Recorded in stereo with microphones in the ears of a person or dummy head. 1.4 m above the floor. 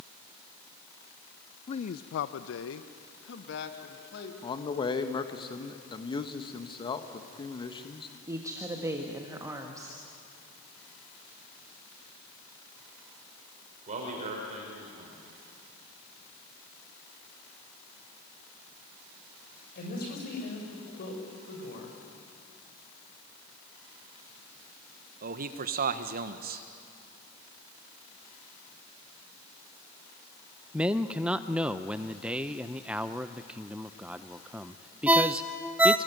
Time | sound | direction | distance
1.7 | a man speaking | 35° left (ahead or behind) | 0.7 m
4.4 | a man speaking | 30° left (ahead or behind) | 1.5 m
8.3 | a woman speaking | 10° right (ahead or behind) | 1.5 m
13.9 | a man speaking | 35° right (ahead or behind) | 4 m
19.8 | a woman speaking | 60° left (ahead or behind) | 7 m
25.2 | a man speaking | 45° right (ahead or behind) | 1.3 m
30.7 | a man speaking | 10° right (ahead or behind) | 0.6 m
35.1 | a ringtone | 10° right (ahead or behind) | 0.7 m